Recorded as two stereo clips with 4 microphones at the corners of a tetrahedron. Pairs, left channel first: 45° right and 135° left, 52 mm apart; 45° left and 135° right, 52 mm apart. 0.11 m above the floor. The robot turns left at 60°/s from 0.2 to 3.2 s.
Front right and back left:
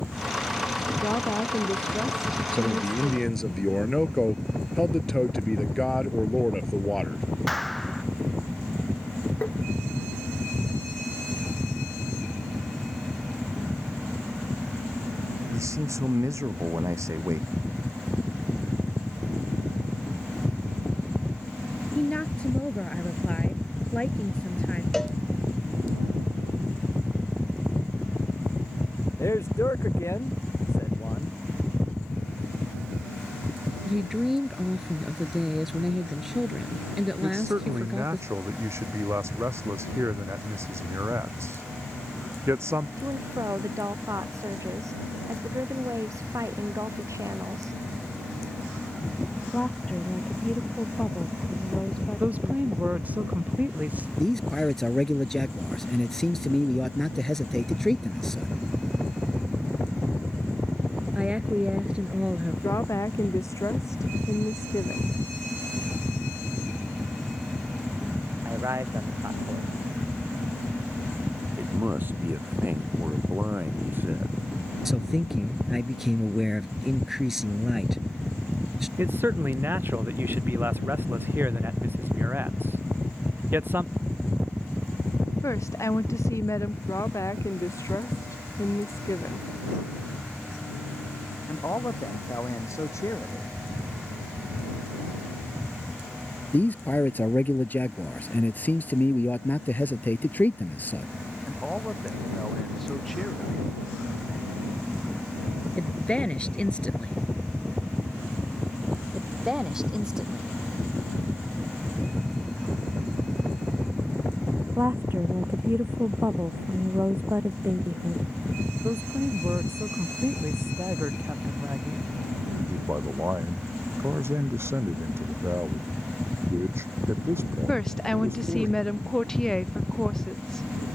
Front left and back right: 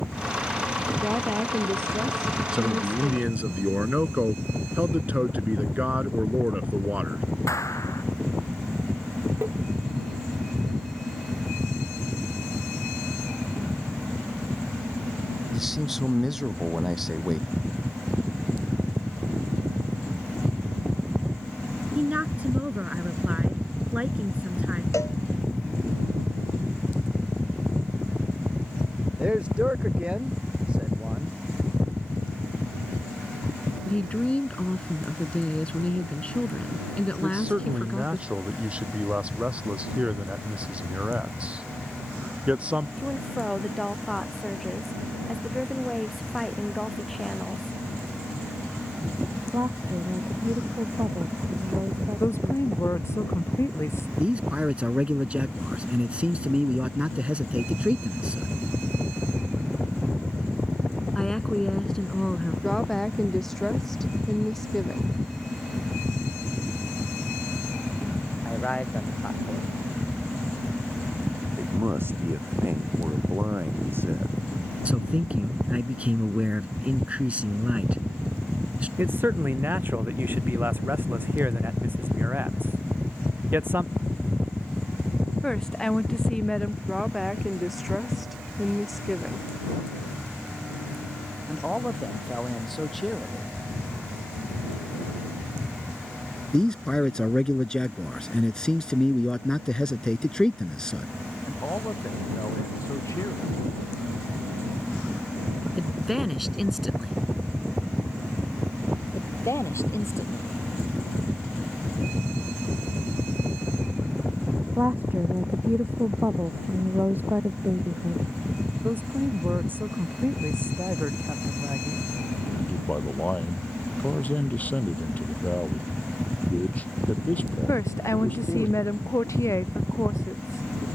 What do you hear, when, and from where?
1.0 s a woman speaking: 60° right; by 3.4 s 170° left
2.5 s a man speaking: 75° right; by 7.2 s 115° right
7.5 s a clap: 40° left
9.4 s tapping: 100° right
15.5 s a man speaking: 140° left
21.9 s a woman speaking: 95° right
24.9 s a cowbell: 35° left
29.2 s a man speaking: 65° right
33.9 s a woman speaking: 65° left
37.2 s a man speaking: 160° left
43.0 s a woman speaking: 135° left
49.5 s a woman speaking: 120° right
52.2 s a woman speaking: 75° left
54.2 s a man speaking: 115° right
61.1 s a woman speaking: 110° left
62.6 s a woman speaking: 35° right
68.5 s a man speaking: 110° left
71.6 s a man speaking: 175° right
74.8 s a man speaking: 150° right
79.0 s a man speaking: straight behind
85.4 s a woman speaking: 35° right
86.9 s a woman speaking: 45° right
91.5 s a man speaking: 40° right
96.5 s a man speaking: 20° right
101.5 s a man speaking: 40° left
105.8 s a woman speaking: 55° right
109.1 s a woman speaking: 60° left
114.8 s a woman speaking: 175° left
118.8 s a woman speaking: 175° left
122.6 s a man speaking: 105° left
127.7 s a woman speaking: 35° left